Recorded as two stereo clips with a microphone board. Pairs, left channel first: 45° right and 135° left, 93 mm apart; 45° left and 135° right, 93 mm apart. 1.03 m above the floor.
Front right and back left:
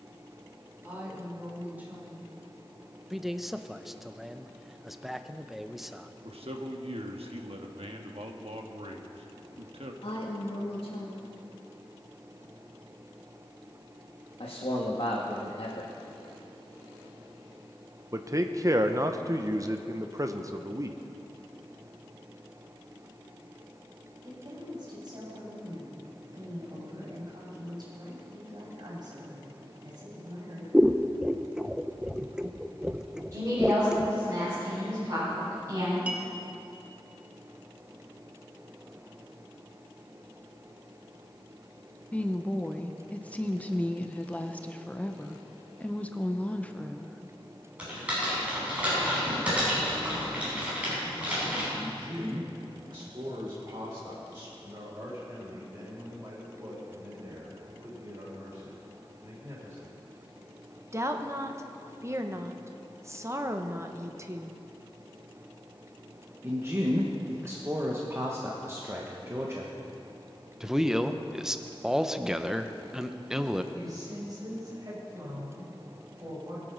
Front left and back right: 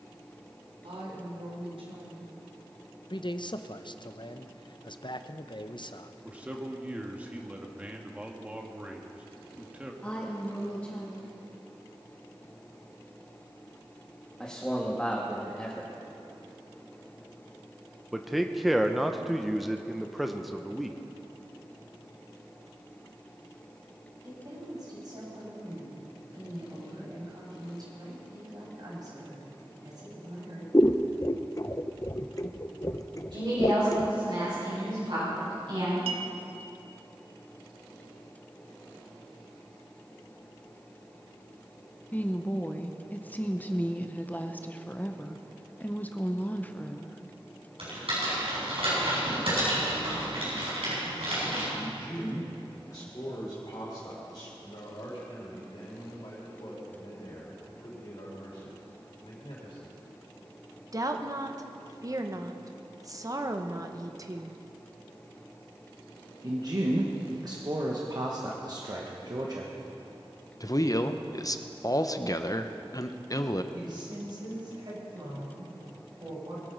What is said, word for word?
I am only charming. Three days sufficed to land us back in the bay we sought. For several years he led a band of outlaw raiders who kept... I am only charming. I swung about in heaven. But take care not to use it in the presence of the weak. Jimmy Dale slipped his mask into his pocketbook and... Being a boy, it seemed to me it had lasted forever and was going on forever. We, explorers Potstops, and our arch enemy bending the mighty foot in midair, completely at our mercy. Magnificent. Doubt not, fear not, sorrow not, ye two. In June, the explorers passed up the Strait of Georgia. Delisle is altogether an ill... His senses had flown, or what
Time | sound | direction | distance
0.8 | a woman speaking | 150° right | 3.5 m
3.1 | a man speaking | 50° left | 0.6 m
6.2 | a man speaking | 150° left | 1.4 m
10.0 | a woman speaking | 30° right | 1.6 m
14.4 | a man speaking | 35° right | 1.6 m
18.1 | a man speaking | 135° left | 0.7 m
24.2 | a woman speaking | straight behind | 5 m
30.7 | scissors | 55° left | 0.5 m
33.3 | a woman speaking | 160° right | 5.5 m
36.1 | a clink | 150° right | 1.4 m
42.1 | a woman speaking | 5° left | 0.7 m
47.8 | typing on a keyboard | 145° right | 5.5 m
51.7 | a man speaking | 95° left | 2.5 m
54.6 | a man speaking | 80° left | 4 m
60.9 | a woman speaking | 175° right | 0.9 m
66.4 | a man speaking | 165° right | 1.2 m
70.6 | a man speaking | 55° left | 0.6 m
73.7 | a woman speaking | 175° right | 5 m